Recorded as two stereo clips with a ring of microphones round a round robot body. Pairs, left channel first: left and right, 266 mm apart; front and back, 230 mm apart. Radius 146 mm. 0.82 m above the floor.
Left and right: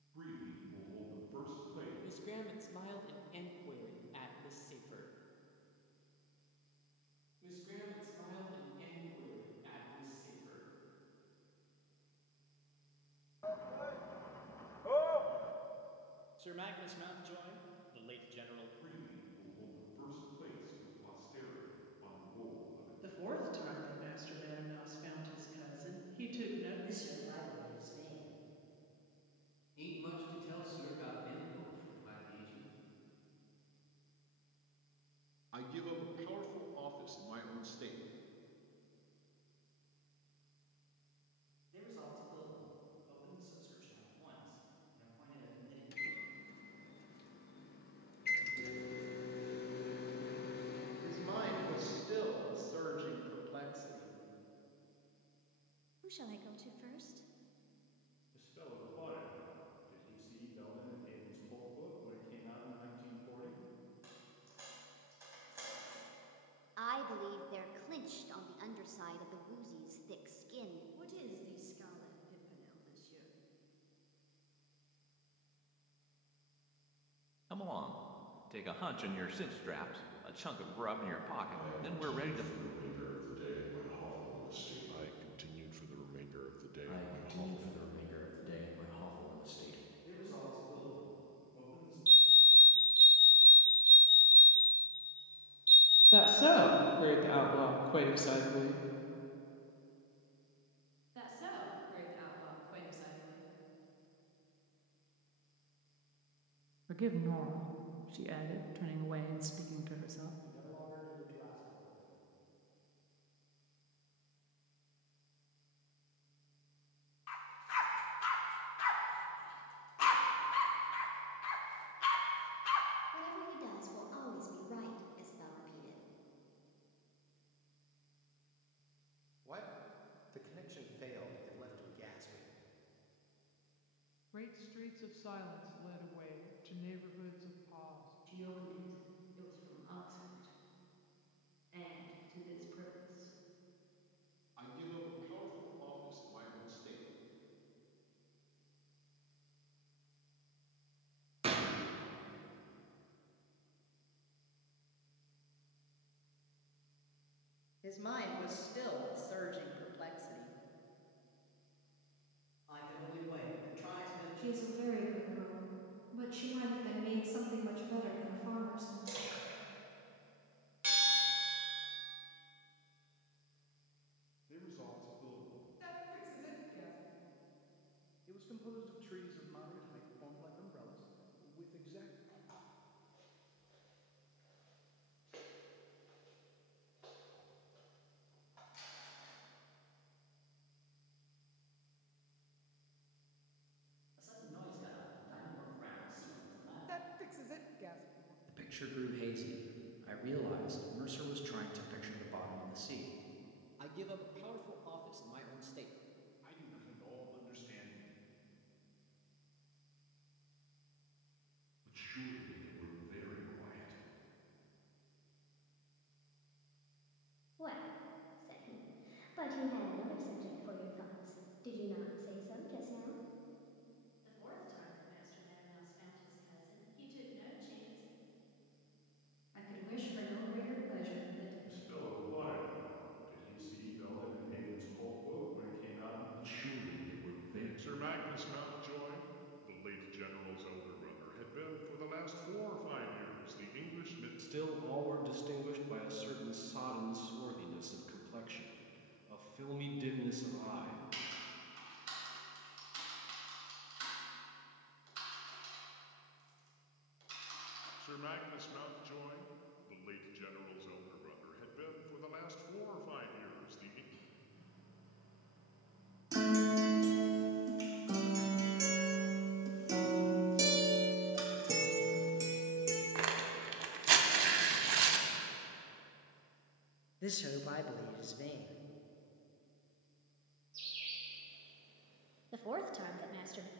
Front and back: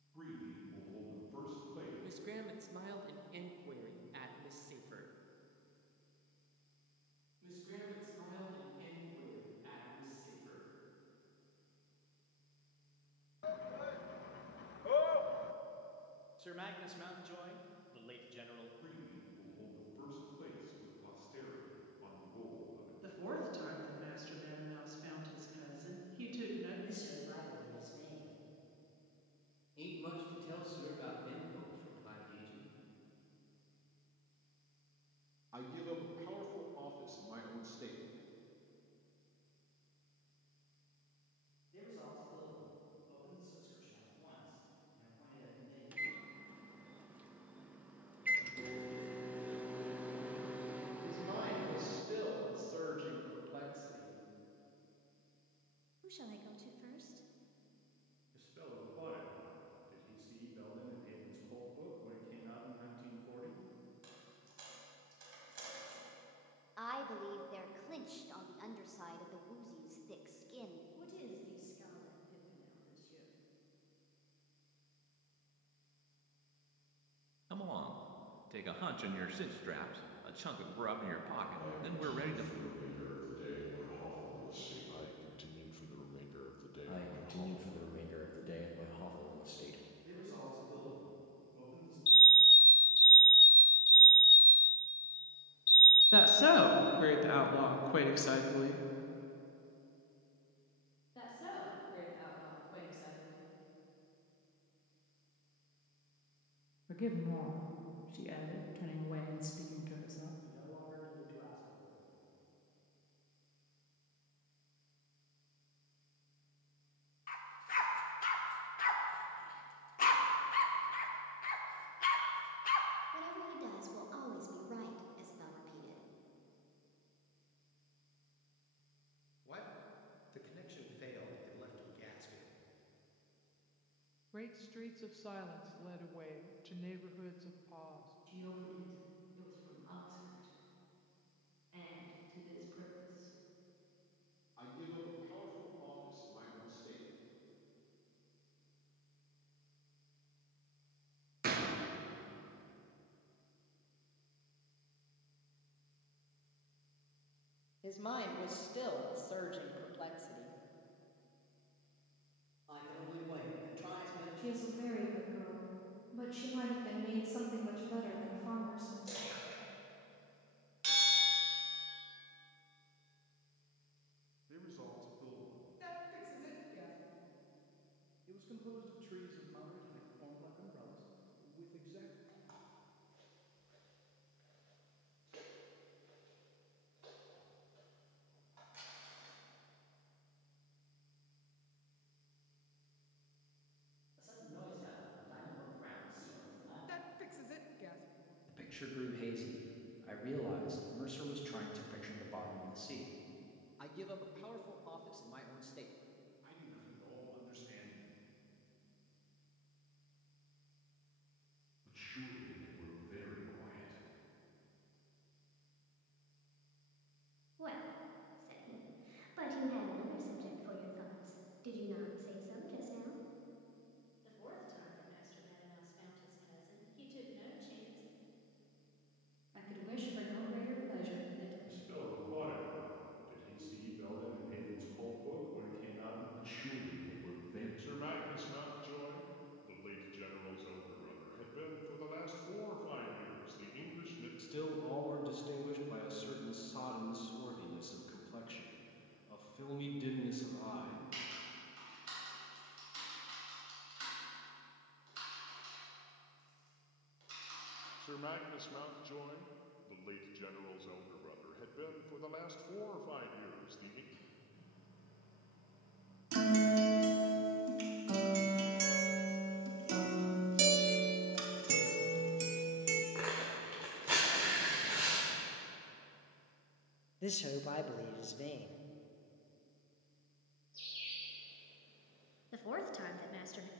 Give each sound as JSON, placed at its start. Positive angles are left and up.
{"t": 0.1, "sound": "a man speaking", "azimuth_deg": -90, "distance_m": 1.5}
{"t": 2.0, "sound": "a man speaking", "azimuth_deg": 150, "distance_m": 0.8}
{"t": 7.4, "sound": "a man speaking", "azimuth_deg": -160, "distance_m": 3.0}
{"t": 13.4, "sound": "a shout", "azimuth_deg": 10, "distance_m": 0.5}
{"t": 16.4, "sound": "a man speaking", "azimuth_deg": -95, "distance_m": 0.8}
{"t": 18.8, "sound": "a man speaking", "azimuth_deg": 40, "distance_m": 2.5}
{"t": 23.0, "sound": "a woman speaking", "azimuth_deg": -150, "distance_m": 1.4}
{"t": 26.8, "sound": "a man speaking", "azimuth_deg": -35, "distance_m": 1.8}
{"t": 29.8, "sound": "a man speaking", "azimuth_deg": 65, "distance_m": 3.0}
{"t": 35.5, "sound": "a man speaking", "azimuth_deg": -105, "distance_m": 0.9}
{"t": 41.7, "sound": "a man speaking", "azimuth_deg": -60, "distance_m": 2.5}
{"t": 45.9, "sound": "a microwave", "azimuth_deg": 100, "distance_m": 0.5}
{"t": 51.0, "sound": "a woman speaking", "azimuth_deg": -130, "distance_m": 1.4}
{"t": 56.0, "sound": "a woman speaking", "azimuth_deg": -140, "distance_m": 0.6}
{"t": 58.3, "sound": "a man speaking", "azimuth_deg": 150, "distance_m": 1.2}
{"t": 64.0, "sound": "a dropped coin", "azimuth_deg": -170, "distance_m": 1.6}
{"t": 66.8, "sound": "a woman speaking", "azimuth_deg": -90, "distance_m": 0.6}
{"t": 71.0, "sound": "a woman speaking", "azimuth_deg": -55, "distance_m": 1.0}
{"t": 77.5, "sound": "a man speaking", "azimuth_deg": 180, "distance_m": 0.5}
{"t": 81.5, "sound": "a man speaking", "azimuth_deg": -65, "distance_m": 1.9}
{"t": 84.9, "sound": "a man speaking", "azimuth_deg": -55, "distance_m": 0.6}
{"t": 86.9, "sound": "a man speaking", "azimuth_deg": 55, "distance_m": 0.6}
{"t": 90.0, "sound": "a man speaking", "azimuth_deg": 165, "distance_m": 2.5}
{"t": 92.1, "sound": "a fire alarm", "azimuth_deg": -10, "distance_m": 2.5}
{"t": 96.1, "sound": "a woman speaking", "azimuth_deg": 20, "distance_m": 0.7}
{"t": 101.2, "sound": "a woman speaking", "azimuth_deg": -70, "distance_m": 1.7}
{"t": 106.9, "sound": "a woman speaking", "azimuth_deg": -50, "distance_m": 0.6}
{"t": 110.4, "sound": "a man speaking", "azimuth_deg": 30, "distance_m": 3.0}
{"t": 117.3, "sound": "a dog barking", "azimuth_deg": 55, "distance_m": 0.7}
{"t": 123.1, "sound": "a woman speaking", "azimuth_deg": 145, "distance_m": 1.1}
{"t": 129.4, "sound": "a man speaking", "azimuth_deg": -15, "distance_m": 1.2}
{"t": 134.3, "sound": "a woman speaking", "azimuth_deg": 90, "distance_m": 0.5}
{"t": 138.3, "sound": "a woman speaking", "azimuth_deg": -145, "distance_m": 3.0}
{"t": 144.6, "sound": "a man speaking", "azimuth_deg": -75, "distance_m": 2.0}
{"t": 151.4, "sound": "a gunshot", "azimuth_deg": -150, "distance_m": 0.7}
{"t": 157.8, "sound": "a woman speaking", "azimuth_deg": 60, "distance_m": 0.9}
{"t": 162.7, "sound": "a man speaking", "azimuth_deg": 110, "distance_m": 3.0}
{"t": 164.4, "sound": "a woman speaking", "azimuth_deg": -90, "distance_m": 1.1}
{"t": 169.1, "sound": "a splash", "azimuth_deg": -90, "distance_m": 2.5}
{"t": 170.8, "sound": "a bell", "azimuth_deg": -175, "distance_m": 2.0}
{"t": 174.5, "sound": "a man speaking", "azimuth_deg": 155, "distance_m": 1.0}
{"t": 175.8, "sound": "a woman speaking", "azimuth_deg": 45, "distance_m": 2.5}
{"t": 178.3, "sound": "a man speaking", "azimuth_deg": 175, "distance_m": 0.9}
{"t": 182.3, "sound": "footsteps", "azimuth_deg": 140, "distance_m": 2.5}
{"t": 188.7, "sound": "crumpling", "azimuth_deg": 100, "distance_m": 2.5}
{"t": 194.2, "sound": "a man speaking", "azimuth_deg": -110, "distance_m": 2.0}
{"t": 196.9, "sound": "a woman speaking", "azimuth_deg": -15, "distance_m": 0.6}
{"t": 198.5, "sound": "a man speaking", "azimuth_deg": -85, "distance_m": 1.1}
{"t": 203.8, "sound": "a man speaking", "azimuth_deg": -80, "distance_m": 0.8}
{"t": 206.4, "sound": "a man speaking", "azimuth_deg": 175, "distance_m": 1.6}
{"t": 211.8, "sound": "a man speaking", "azimuth_deg": -90, "distance_m": 1.9}
{"t": 217.6, "sound": "a woman speaking", "azimuth_deg": 165, "distance_m": 1.5}
{"t": 224.2, "sound": "a woman speaking", "azimuth_deg": 65, "distance_m": 3.0}
{"t": 229.5, "sound": "a woman speaking", "azimuth_deg": 115, "distance_m": 2.5}
{"t": 231.7, "sound": "a man speaking", "azimuth_deg": 125, "distance_m": 2.5}
{"t": 236.3, "sound": "a man speaking", "azimuth_deg": -85, "distance_m": 0.9}
{"t": 237.8, "sound": "a man speaking", "azimuth_deg": -60, "distance_m": 0.8}
{"t": 244.4, "sound": "a man speaking", "azimuth_deg": -50, "distance_m": 0.9}
{"t": 251.1, "sound": "typing on a keyboard", "azimuth_deg": -135, "distance_m": 2.5}
{"t": 258.0, "sound": "a man speaking", "azimuth_deg": 70, "distance_m": 0.8}
{"t": 264.1, "sound": "a microwave", "azimuth_deg": 55, "distance_m": 2.5}
{"t": 266.3, "sound": "a guitar", "azimuth_deg": -170, "distance_m": 0.8}
{"t": 273.1, "sound": "tearing paper", "azimuth_deg": -95, "distance_m": 0.6}
{"t": 277.2, "sound": "a man speaking", "azimuth_deg": 55, "distance_m": 0.5}
{"t": 280.7, "sound": "a bird", "azimuth_deg": -70, "distance_m": 2.0}
{"t": 282.5, "sound": "a woman speaking", "azimuth_deg": -20, "distance_m": 0.6}